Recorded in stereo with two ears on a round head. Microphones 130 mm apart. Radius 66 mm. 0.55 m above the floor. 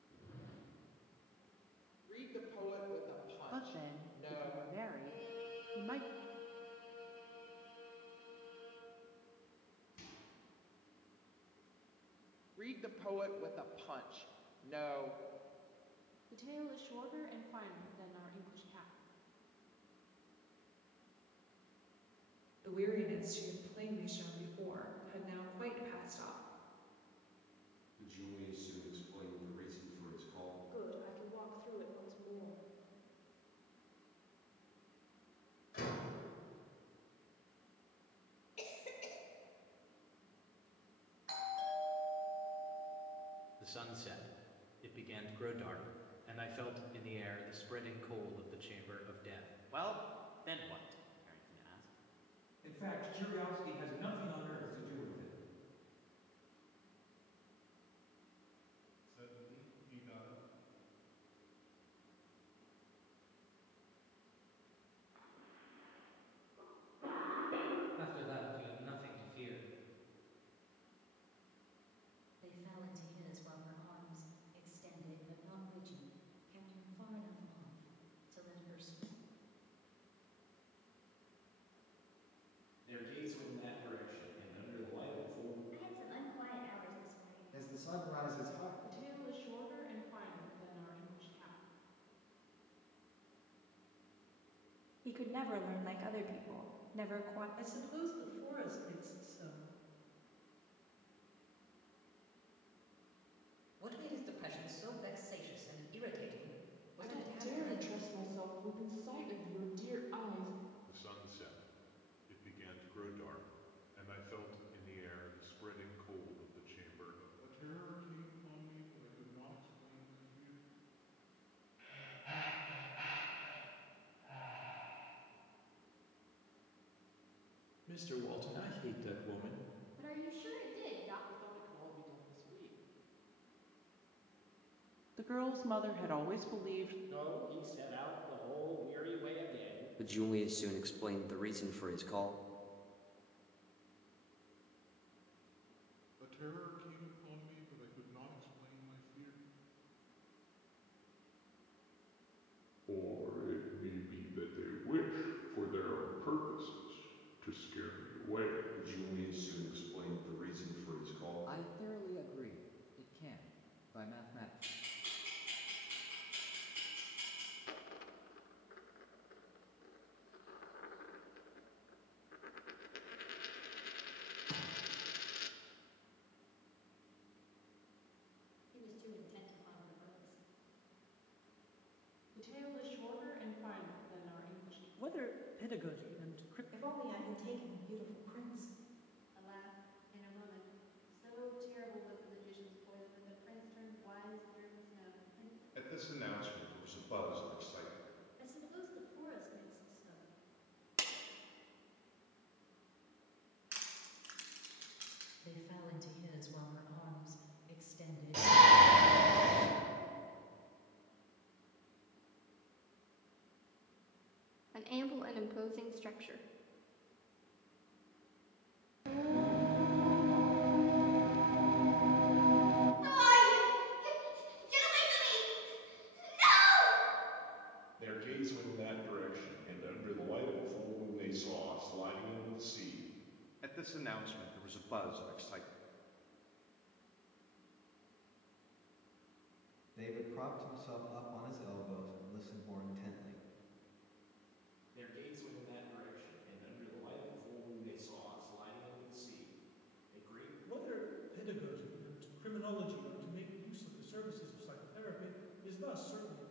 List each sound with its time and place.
0.1 s a whoosh: 15° left (ahead or behind), 1.2 m
2.1 s a woman speaking: 40° left (ahead or behind), 1.5 m
3.5 s a woman speaking: 20° right (ahead or behind), 0.6 m
5.0 s a violin: 60° left (ahead or behind), 1.7 m
10.0 s a microwave: 70° left (ahead or behind), 4 m
12.6 s a woman speaking: 5° right (ahead or behind), 0.7 m
16.3 s a woman speaking: 25° right (ahead or behind), 0.9 m
22.6 s a woman speaking: 65° right (ahead or behind), 2 m
28.0 s a man speaking: 35° right (ahead or behind), 3.5 m
30.7 s a woman speaking: 50° left (ahead or behind), 1.4 m
35.7 s a door slam: 70° left (ahead or behind), 1.7 m
38.6 s a cough: 50° left (ahead or behind), 1.7 m
41.3 s a doorbell: 55° right (ahead or behind), 3 m
43.6 s a man speaking: 5° right (ahead or behind), 1.2 m
49.7 s a man speaking: 20° right (ahead or behind), 0.9 m
52.6 s a man speaking: 20° left (ahead or behind), 4.5 m
59.1 s a man speaking: 10° left (ahead or behind), 4 m
65.2 s a cough: 20° right (ahead or behind), 2 m
68.0 s a man speaking: 15° right (ahead or behind), 3 m
72.4 s a woman speaking: 60° right (ahead or behind), 2 m
79.0 s a snare drum: 5° left (ahead or behind), 1.0 m
82.8 s a man speaking: 25° left (ahead or behind), 4.5 m
85.7 s a woman speaking: 55° left (ahead or behind), 2.5 m
87.5 s a man speaking: 65° left (ahead or behind), 2.5 m
88.8 s a woman speaking: 5° right (ahead or behind), 2 m
95.0 s a woman speaking: 20° right (ahead or behind), 1.0 m
97.6 s a woman speaking: 65° right (ahead or behind), 2.5 m
103.8 s a man speaking: 25° right (ahead or behind), 2 m
107.0 s a woman speaking: 30° right (ahead or behind), 1.3 m
110.9 s a man speaking: 15° left (ahead or behind), 1.3 m
117.4 s a man speaking: 35° left (ahead or behind), 3 m
121.8 s breathing: centre (ahead or behind), 3 m
127.9 s a man speaking: 50° left (ahead or behind), 0.9 m
130.0 s a woman speaking: 15° right (ahead or behind), 1.2 m
131.3 s a woman speaking: 45° right (ahead or behind), 1.1 m
135.2 s a woman speaking: 15° right (ahead or behind), 0.6 m
137.1 s a man speaking: 40° right (ahead or behind), 1.1 m
140.0 s a man speaking: centre (ahead or behind), 0.6 m
146.2 s a man speaking: 40° right (ahead or behind), 1.3 m
152.9 s a man speaking: 35° left (ahead or behind), 1.0 m
158.7 s a man speaking: 10° right (ahead or behind), 3.5 m
161.5 s a man speaking: 20° left (ahead or behind), 0.6 m
164.6 s ticking: 15° right (ahead or behind), 4.5 m
167.7 s a dropped coin: 70° left (ahead or behind), 0.5 m
174.5 s a thud: 50° left (ahead or behind), 1.6 m
178.7 s a woman speaking: 40° left (ahead or behind), 2.5 m
182.3 s a woman speaking: 5° left (ahead or behind), 3 m
185.0 s a man speaking: 15° left (ahead or behind), 0.7 m
186.7 s a woman speaking: 40° right (ahead or behind), 2 m
189.3 s a woman speaking: 5° left (ahead or behind), 3.5 m
195.8 s a man speaking: 45° left (ahead or behind), 2.5 m
198.4 s a woman speaking: 50° right (ahead or behind), 2 m
201.0 s a clap: 25° right (ahead or behind), 0.9 m
203.7 s crushing: 15° right (ahead or behind), 1.8 m
205.4 s a woman speaking: 55° left (ahead or behind), 1.6 m
208.3 s a shout: 50° right (ahead or behind), 2 m
214.7 s a woman speaking: 5° right (ahead or behind), 0.6 m
219.1 s singing: 65° right (ahead or behind), 0.7 m
223.0 s a shout: 10° right (ahead or behind), 4.5 m
228.0 s a man speaking: 30° right (ahead or behind), 2 m
233.6 s a man speaking: 10° left (ahead or behind), 0.9 m
240.0 s a man speaking: centre (ahead or behind), 2.5 m
244.9 s a man speaking: 20° right (ahead or behind), 4 m
250.7 s a man speaking: 40° left (ahead or behind), 1.9 m